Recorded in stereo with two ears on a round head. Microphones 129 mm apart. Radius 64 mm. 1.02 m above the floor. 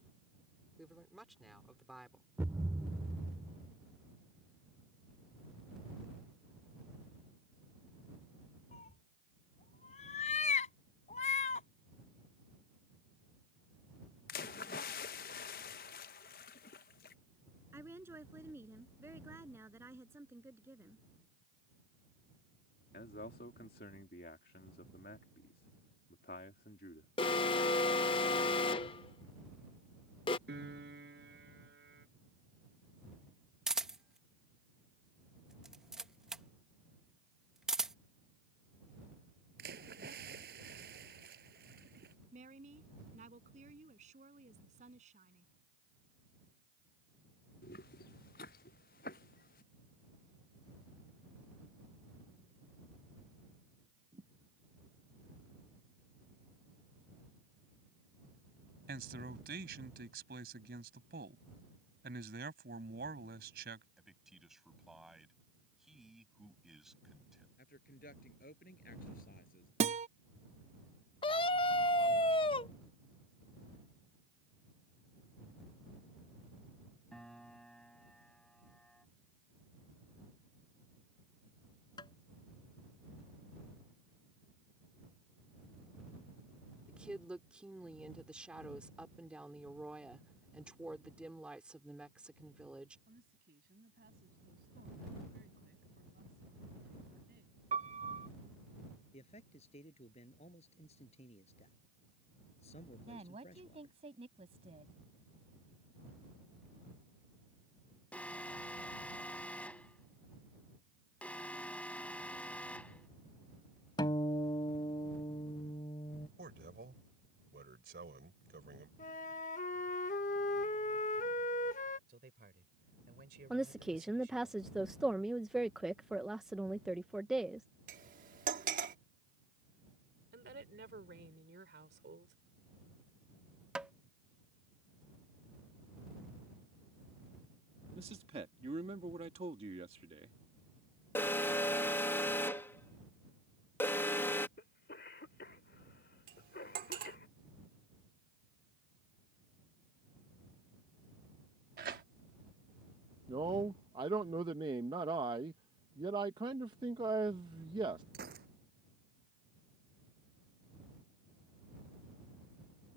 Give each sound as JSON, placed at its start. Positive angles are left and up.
{"t": 0.8, "sound": "a man speaking", "side_deg": 0}
{"t": 2.4, "sound": "a thud", "side_deg": -15}
{"t": 8.7, "sound": "a cat meowing", "side_deg": 50}
{"t": 14.3, "sound": "a splash", "side_deg": 70}
{"t": 17.7, "sound": "a woman speaking", "side_deg": -20}
{"t": 22.9, "sound": "a man speaking", "side_deg": 70}
{"t": 27.2, "sound": "an alarm", "side_deg": 35}
{"t": 30.5, "sound": "a piano", "side_deg": -85}
{"t": 33.7, "sound": "a camera shutter", "side_deg": -5}
{"t": 39.6, "sound": "a splash", "side_deg": -75}
{"t": 42.3, "sound": "a woman speaking", "side_deg": -55}
{"t": 47.6, "sound": "footsteps", "side_deg": 70}
{"t": 54.1, "sound": "a thud", "side_deg": -45}
{"t": 58.9, "sound": "a man speaking", "side_deg": -80}
{"t": 64.0, "sound": "a man speaking", "side_deg": -5}
{"t": 67.6, "sound": "a woman speaking", "side_deg": 65}
{"t": 69.8, "sound": "a guitar", "side_deg": -50}
{"t": 71.2, "sound": "a scream", "side_deg": 35}
{"t": 77.1, "sound": "a piano", "side_deg": 5}
{"t": 82.0, "sound": "tapping", "side_deg": 30}
{"t": 86.9, "sound": "a woman speaking", "side_deg": -10}
{"t": 93.1, "sound": "a woman speaking", "side_deg": -75}
{"t": 97.7, "sound": "a piano", "side_deg": -50}
{"t": 99.1, "sound": "a man speaking", "side_deg": 45}
{"t": 103.1, "sound": "a woman speaking", "side_deg": -45}
{"t": 108.1, "sound": "an alarm", "side_deg": 10}
{"t": 114.0, "sound": "a guitar", "side_deg": 30}
{"t": 116.4, "sound": "a man speaking", "side_deg": -75}
{"t": 119.0, "sound": "a flute", "side_deg": 55}
{"t": 122.1, "sound": "a man speaking", "side_deg": -70}
{"t": 123.5, "sound": "a woman speaking", "side_deg": -5}
{"t": 127.9, "sound": "cutlery clinking", "side_deg": -60}
{"t": 130.3, "sound": "a woman speaking", "side_deg": -80}
{"t": 133.8, "sound": "tapping", "side_deg": -5}
{"t": 137.9, "sound": "a man speaking", "side_deg": -45}
{"t": 141.2, "sound": "an alarm", "side_deg": 15}
{"t": 144.6, "sound": "a cough", "side_deg": 80}
{"t": 146.3, "sound": "cutlery clinking", "side_deg": -70}
{"t": 151.8, "sound": "tearing paper", "side_deg": -70}
{"t": 153.3, "sound": "a man speaking", "side_deg": -30}
{"t": 158.1, "sound": "a gunshot", "side_deg": -75}